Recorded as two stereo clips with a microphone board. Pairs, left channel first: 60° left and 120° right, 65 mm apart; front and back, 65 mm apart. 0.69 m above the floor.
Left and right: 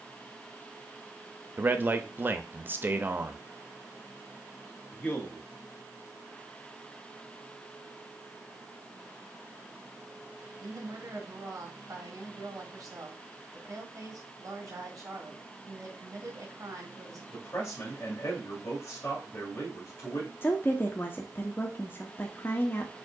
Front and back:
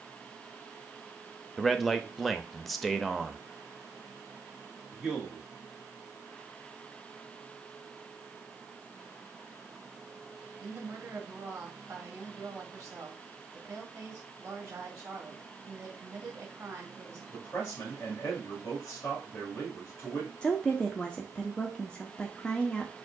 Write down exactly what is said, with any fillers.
The red light blinked and stayed on. You. In the murder of Marat by a young girl like herself, the pale-faced, large-eyed Charlotte, who had committed a crime for his... The pressman and editor both stopped their labors to wait. So vivid was it that he woke himself by crying out,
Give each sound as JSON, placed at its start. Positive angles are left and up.
{"t": 1.6, "sound": "a man speaking", "azimuth_deg": -90, "distance_m": 0.6}
{"t": 4.9, "sound": "a man speaking", "azimuth_deg": 100, "distance_m": 1.2}
{"t": 10.6, "sound": "a woman speaking", "azimuth_deg": -140, "distance_m": 2.0}
{"t": 17.3, "sound": "a man speaking", "azimuth_deg": 35, "distance_m": 1.6}
{"t": 20.4, "sound": "a woman speaking", "azimuth_deg": 65, "distance_m": 0.6}